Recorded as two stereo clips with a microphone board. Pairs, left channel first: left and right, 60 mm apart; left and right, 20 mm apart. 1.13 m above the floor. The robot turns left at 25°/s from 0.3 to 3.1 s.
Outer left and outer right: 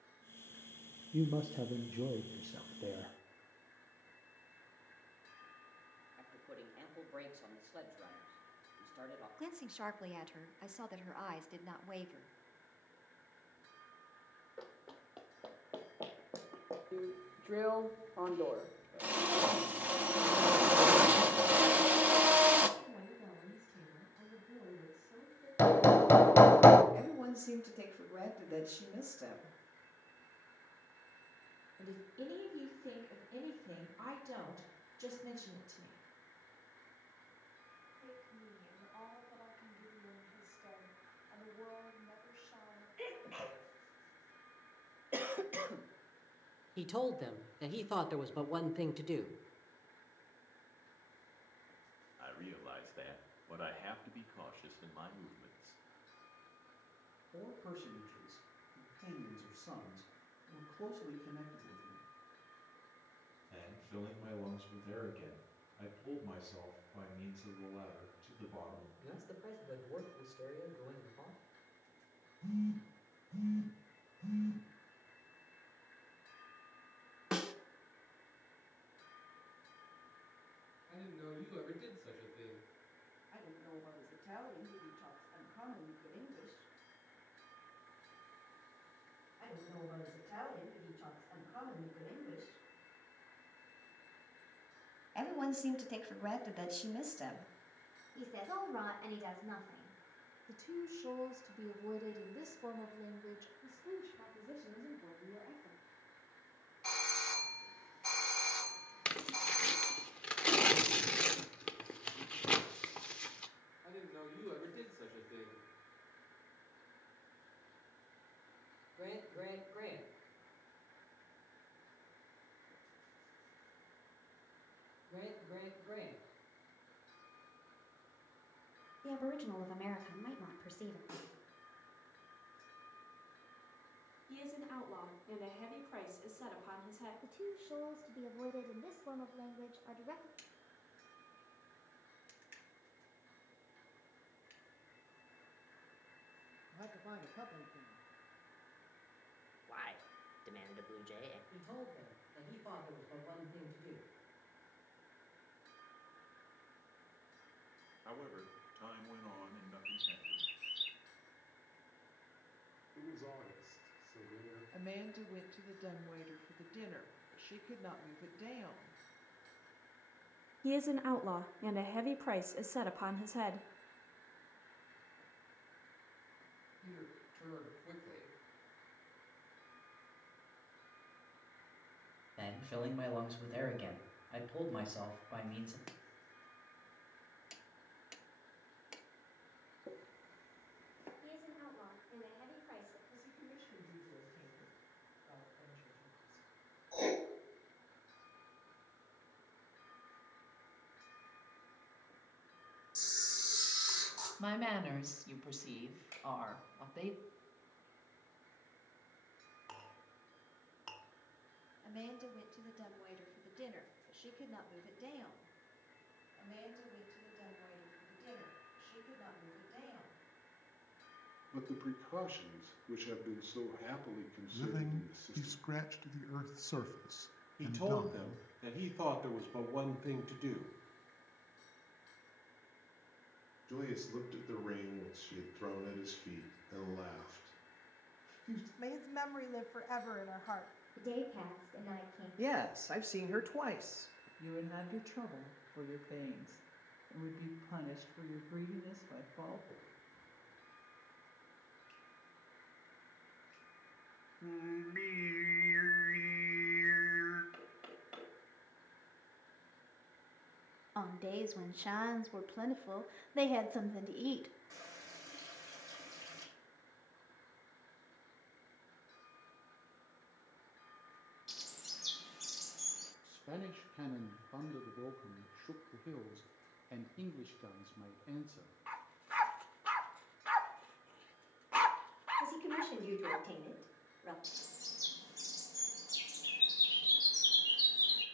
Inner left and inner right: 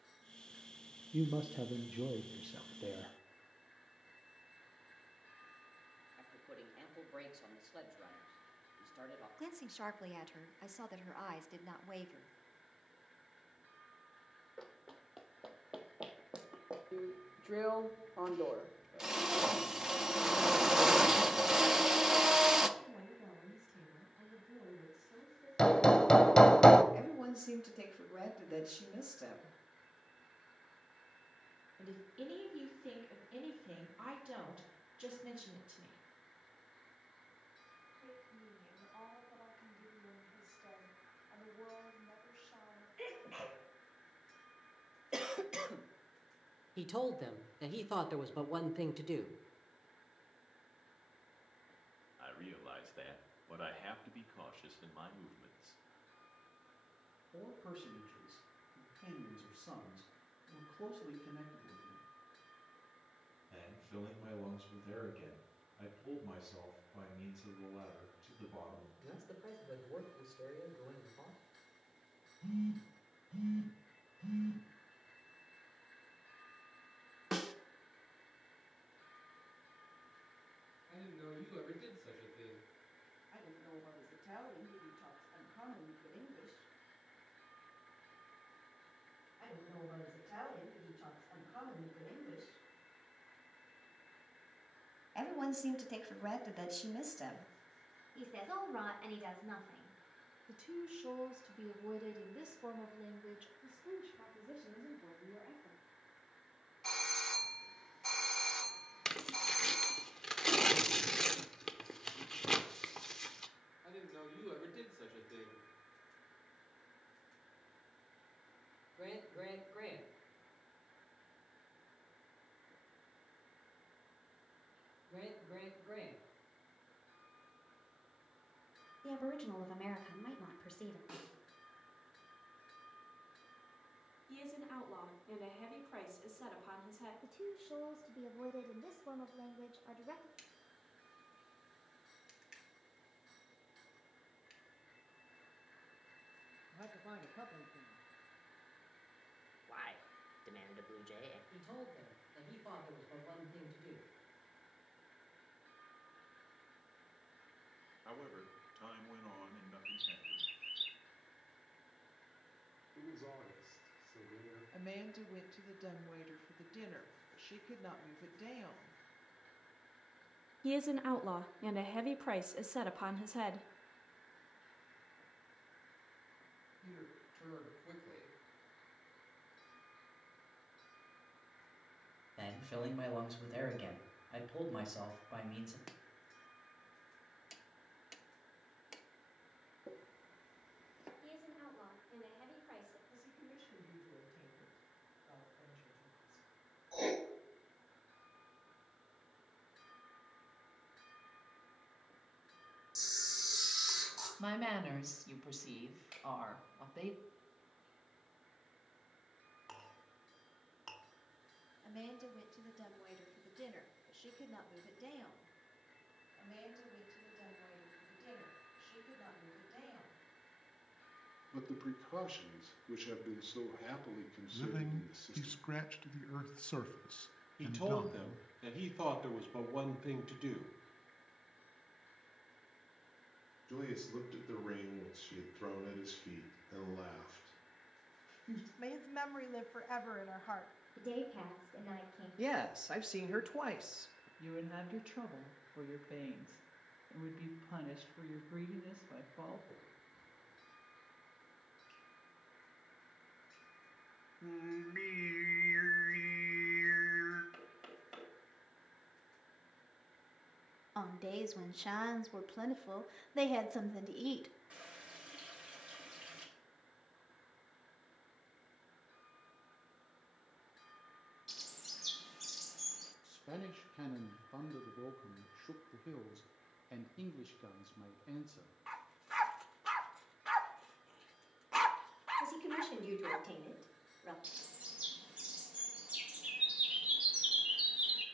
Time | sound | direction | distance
1.1 | a man speaking | 55° right | 0.5 m
6.2 | a man speaking | 30° right (ahead or behind) | 1.6 m
9.4 | a woman speaking | 15° right (ahead or behind) | 0.7 m
14.6 | running footsteps | 5° left (ahead or behind) | 1.5 m
16.9 | a drill | 30° right (ahead or behind) | 0.6 m
22.8 | a woman speaking | 15° right (ahead or behind) | 7 m
25.6 | hammering | 35° left (ahead or behind) | 0.7 m
26.9 | a woman speaking | 35° right (ahead or behind) | 2 m
31.8 | a woman speaking | 70° right (ahead or behind) | 3 m
38.0 | a woman speaking | 10° right (ahead or behind) | 4 m
43.0 | a sneeze | 15° right (ahead or behind) | 4.5 m
45.1 | a cough | 30° right (ahead or behind) | 0.6 m
46.8 | a man speaking | 5° right (ahead or behind) | 0.7 m
52.2 | a man speaking | 35° right (ahead or behind) | 1.3 m
57.3 | a man speaking | 70° right (ahead or behind) | 2.5 m
63.5 | a man speaking | 30° right (ahead or behind) | 6 m
69.0 | a man speaking | centre (ahead or behind) | 3.5 m
72.4 | a phone buzzing | 55° right (ahead or behind) | 2.5 m
77.3 | a snare drum | 10° right (ahead or behind) | 0.6 m
80.9 | a man speaking | 20° right (ahead or behind) | 6 m
83.3 | a woman speaking | 30° right (ahead or behind) | 6 m
89.4 | a woman speaking | 45° right (ahead or behind) | 6 m
95.2 | a woman speaking | 10° right (ahead or behind) | 1.8 m
98.2 | a woman speaking | 75° right (ahead or behind) | 2.5 m
100.5 | a woman speaking | 60° right (ahead or behind) | 1.9 m
103.6 | a woman speaking | 55° right (ahead or behind) | 2 m
106.8 | a doorbell | 10° left (ahead or behind) | 1.4 m
109.0 | tearing paper | 20° left (ahead or behind) | 0.7 m
113.8 | a man speaking | 55° right (ahead or behind) | 3 m
119.0 | a man speaking | 50° right (ahead or behind) | 3 m
125.1 | a man speaking | 70° right (ahead or behind) | 2.5 m
129.0 | a woman speaking | 20° left (ahead or behind) | 1.7 m
131.1 | a snare drum | 45° right (ahead or behind) | 3 m
134.3 | a woman speaking | 15° right (ahead or behind) | 3 m
137.2 | a woman speaking | 20° right (ahead or behind) | 0.8 m
140.4 | a crack | 35° right (ahead or behind) | 1.8 m
146.7 | a man speaking | 80° right | 0.9 m
149.7 | a man speaking | 15° left (ahead or behind) | 1.1 m
151.5 | a man speaking | 55° right (ahead or behind) | 4.5 m
158.1 | a man speaking | 35° right (ahead or behind) | 1.6 m
159.8 | a bird | 5° right (ahead or behind) | 0.5 m
162.9 | a man speaking | 10° right (ahead or behind) | 2 m
164.7 | a woman speaking | 25° right (ahead or behind) | 1.0 m
170.6 | a woman speaking | 45° right (ahead or behind) | 0.6 m
176.8 | a man speaking | 20° right (ahead or behind) | 6 m
182.4 | a man speaking | 20° right (ahead or behind) | 1.7 m
185.9 | chopping | 10° right (ahead or behind) | 0.7 m
189.9 | footsteps | 60° right (ahead or behind) | 2 m
191.2 | a woman speaking | 45° right (ahead or behind) | 4.5 m
193.1 | a woman speaking | 35° right (ahead or behind) | 6.5 m
196.9 | writing | 40° right (ahead or behind) | 4.5 m
202.9 | a camera shutter | 25° right (ahead or behind) | 3.5 m
204.4 | a woman speaking | 10° right (ahead or behind) | 1.3 m
206.1 | a finger snap | 60° right (ahead or behind) | 4 m
209.7 | a clink | 5° right (ahead or behind) | 1.6 m
211.8 | a woman speaking | 15° right (ahead or behind) | 1.6 m
216.4 | a woman speaking | 35° right (ahead or behind) | 6.5 m
221.5 | a man speaking | 30° right (ahead or behind) | 1.6 m
224.5 | a man speaking | 65° left (ahead or behind) | 0.6 m
227.6 | a man speaking | 45° right (ahead or behind) | 1.3 m
233.7 | a man speaking | 5° right (ahead or behind) | 2 m
238.8 | a woman speaking | 55° left (ahead or behind) | 0.7 m
241.0 | a woman speaking | 45° right (ahead or behind) | 2.5 m
242.4 | a man speaking | 40° right (ahead or behind) | 1.0 m
244.4 | a woman speaking | 65° right (ahead or behind) | 1.4 m
249.7 | a finger snap | 20° right (ahead or behind) | 6.5 m
254.4 | singing | 30° left (ahead or behind) | 0.6 m
257.5 | knocking | 15° right (ahead or behind) | 3.5 m
260.9 | a woman speaking | 25° right (ahead or behind) | 0.9 m
264.7 | a running tap | 85° right | 2.5 m
271.5 | a bird | centre (ahead or behind) | 0.7 m
273.2 | a man speaking | 25° right (ahead or behind) | 0.8 m
278.9 | a dog barking | 25° right (ahead or behind) | 0.8 m
282.4 | a woman speaking | 40° right (ahead or behind) | 2 m
284.4 | a bird | 80° right | 1.4 m